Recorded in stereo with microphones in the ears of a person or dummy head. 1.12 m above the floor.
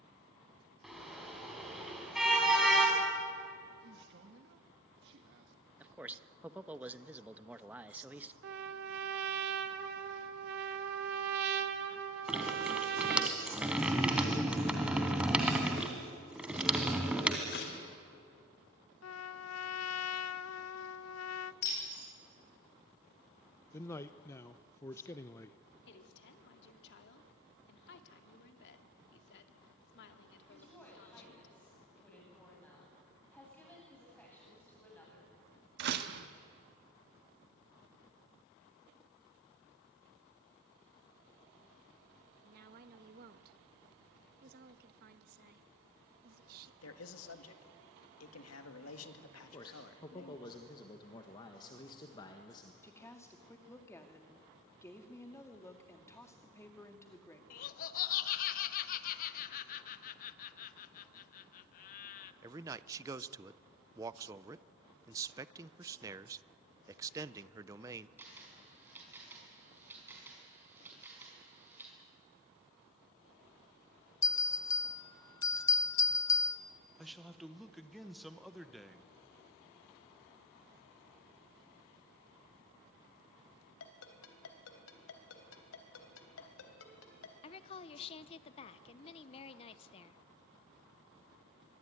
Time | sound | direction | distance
0.8 | a car horn | centre (ahead or behind) | 6 m
3.8 | a man speaking | 65° right (ahead or behind) | 1.7 m
5.8 | a man speaking | 10° right (ahead or behind) | 0.9 m
8.4 | a trumpet | 60° right (ahead or behind) | 1.4 m
12.3 | dripping | 5° right (ahead or behind) | 2 m
17.5 | a door slam | 55° left (ahead or behind) | 2.5 m
19.0 | a trumpet | 80° left | 0.6 m
21.6 | breaking glass | 55° left (ahead or behind) | 9 m
23.7 | a man speaking | 15° left (ahead or behind) | 0.6 m
25.9 | a woman speaking | 65° left (ahead or behind) | 2.5 m
30.5 | a woman speaking | 10° left (ahead or behind) | 8.5 m
35.8 | a door slam | 60° right (ahead or behind) | 1.2 m
42.4 | a woman speaking | 50° right (ahead or behind) | 1.2 m
46.8 | a man speaking | 75° left (ahead or behind) | 1.8 m
49.4 | a man speaking | 25° left (ahead or behind) | 1.5 m
52.8 | a woman speaking | 10° left (ahead or behind) | 2 m
57.5 | laughter | 45° left (ahead or behind) | 1.2 m
62.4 | a man speaking | 20° right (ahead or behind) | 0.5 m
68.2 | a camera shutter | 10° right (ahead or behind) | 5.5 m
74.2 | a bell | 15° left (ahead or behind) | 0.6 m
77.0 | a man speaking | centre (ahead or behind) | 1.1 m
83.8 | a ringtone | 85° left | 3.5 m
87.4 | a woman speaking | 30° left (ahead or behind) | 0.8 m